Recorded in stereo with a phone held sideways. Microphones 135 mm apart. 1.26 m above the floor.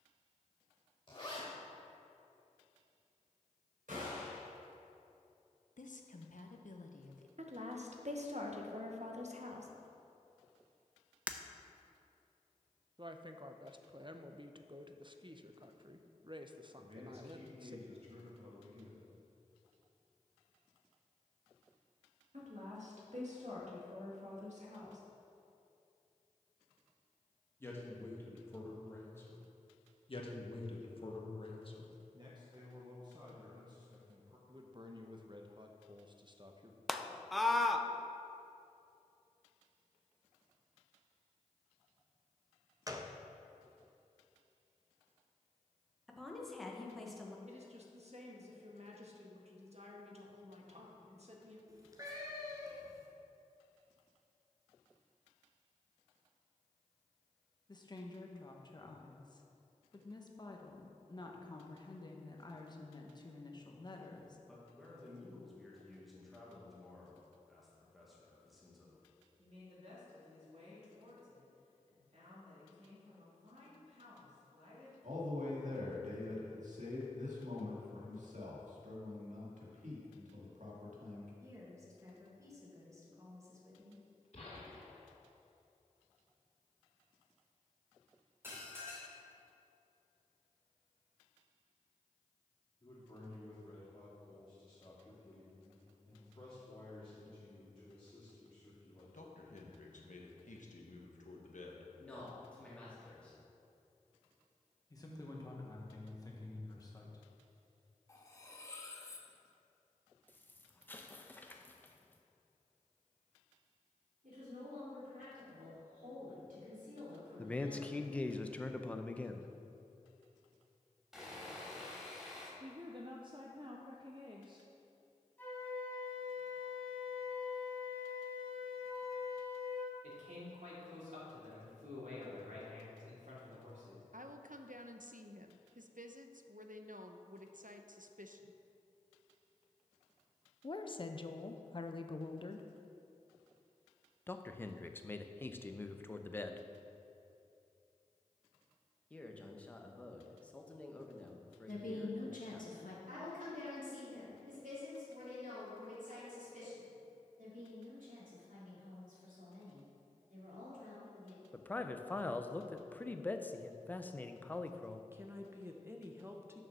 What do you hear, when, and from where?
1.1 s a zipper: 35° left (ahead or behind), 3 m
3.9 s a gunshot: 80° right, 3 m
5.8 s a woman speaking: 70° left (ahead or behind), 0.8 m
7.4 s a woman speaking: 55° right (ahead or behind), 1.0 m
11.3 s breaking glass: 10° right (ahead or behind), 0.5 m
13.0 s a woman speaking: 35° right (ahead or behind), 0.5 m
16.8 s a man speaking: 50° right (ahead or behind), 2.0 m
22.3 s a woman speaking: 60° right (ahead or behind), 2.0 m
27.6 s a man speaking: 15° left (ahead or behind), 1.7 m
30.1 s a man speaking: 45° left (ahead or behind), 1.1 m
32.1 s a man speaking: 35° right (ahead or behind), 1.1 m
34.5 s a man speaking: 35° right (ahead or behind), 0.8 m
36.9 s a scream: centre (ahead or behind), 0.6 m
42.9 s a gunshot: 25° right (ahead or behind), 0.6 m
46.1 s a woman speaking: centre (ahead or behind), 1.2 m
47.5 s a woman speaking: 55° right (ahead or behind), 1.3 m
51.7 s a cat meowing: 25° right (ahead or behind), 1.6 m
57.7 s a woman speaking: 30° left (ahead or behind), 1.0 m
64.5 s a man speaking: centre (ahead or behind), 1.7 m
69.4 s a woman speaking: 55° right (ahead or behind), 3 m
75.0 s a man speaking: 65° right (ahead or behind), 2 m
81.4 s a woman speaking: 25° right (ahead or behind), 2.0 m
84.3 s a gunshot: 55° left (ahead or behind), 3 m
88.4 s dishes clattering: 20° right (ahead or behind), 3 m
92.8 s a man speaking: 30° left (ahead or behind), 3 m
99.1 s a man speaking: 70° left (ahead or behind), 1.2 m
102.0 s a man speaking: 10° left (ahead or behind), 2 m
104.9 s a man speaking: 25° left (ahead or behind), 1.4 m
108.1 s cutlery clinking: 25° left (ahead or behind), 1.0 m
110.3 s an explosion: 15° left (ahead or behind), 0.7 m
114.2 s a woman speaking: 80° right, 3 m
117.4 s a man speaking: 10° left (ahead or behind), 0.5 m
121.1 s sawing: 5° right (ahead or behind), 2.5 m
122.6 s a woman speaking: 35° right (ahead or behind), 0.6 m
125.4 s a flute: 15° left (ahead or behind), 1.9 m
130.0 s a man speaking: 65° right (ahead or behind), 2.5 m
134.1 s a woman speaking: 75° right (ahead or behind), 0.6 m
140.6 s a woman speaking: 40° left (ahead or behind), 0.5 m
144.3 s a man speaking: 15° left (ahead or behind), 0.5 m
149.1 s a man speaking: 10° left (ahead or behind), 0.9 m
151.7 s a woman speaking: 80° left, 1.6 m
153.1 s a woman speaking: 70° right (ahead or behind), 3 m
157.4 s a woman speaking: 80° right, 3 m
161.5 s a man speaking: 15° left (ahead or behind), 0.5 m
165.1 s a woman speaking: 20° right (ahead or behind), 0.8 m